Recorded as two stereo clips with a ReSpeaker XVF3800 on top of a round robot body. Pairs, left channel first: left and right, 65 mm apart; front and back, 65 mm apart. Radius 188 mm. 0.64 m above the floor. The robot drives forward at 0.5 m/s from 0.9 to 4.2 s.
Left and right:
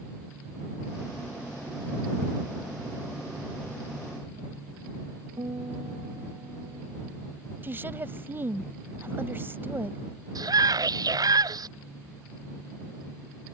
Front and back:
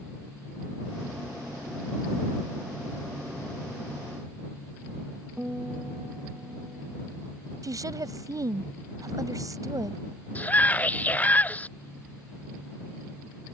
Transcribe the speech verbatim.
She should have seen, have understood.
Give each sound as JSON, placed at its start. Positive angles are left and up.
{"t": 5.4, "sound": "a guitar", "azimuth_deg": -115}
{"t": 7.6, "sound": "a woman speaking", "azimuth_deg": -150}
{"t": 10.3, "sound": "a scream", "azimuth_deg": -65}